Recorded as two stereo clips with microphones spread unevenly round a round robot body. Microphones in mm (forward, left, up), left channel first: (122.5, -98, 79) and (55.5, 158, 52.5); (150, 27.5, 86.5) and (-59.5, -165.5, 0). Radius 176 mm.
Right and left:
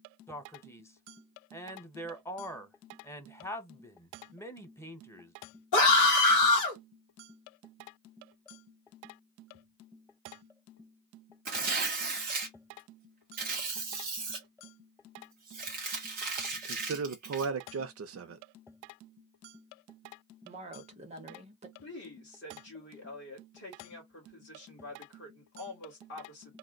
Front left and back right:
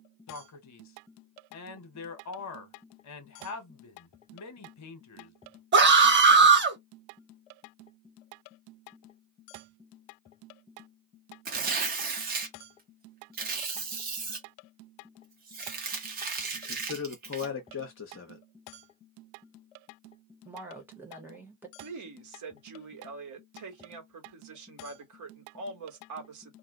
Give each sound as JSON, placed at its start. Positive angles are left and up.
{"t": 0.3, "sound": "a man speaking", "azimuth_deg": 10, "distance_m": 1.1}
{"t": 5.7, "sound": "a scream", "azimuth_deg": -90, "distance_m": 1.5}
{"t": 11.4, "sound": "tearing paper", "azimuth_deg": 165, "distance_m": 0.5}
{"t": 16.5, "sound": "a man speaking", "azimuth_deg": 100, "distance_m": 0.7}
{"t": 20.4, "sound": "a woman speaking", "azimuth_deg": 155, "distance_m": 0.9}
{"t": 21.8, "sound": "a woman speaking", "azimuth_deg": -130, "distance_m": 1.4}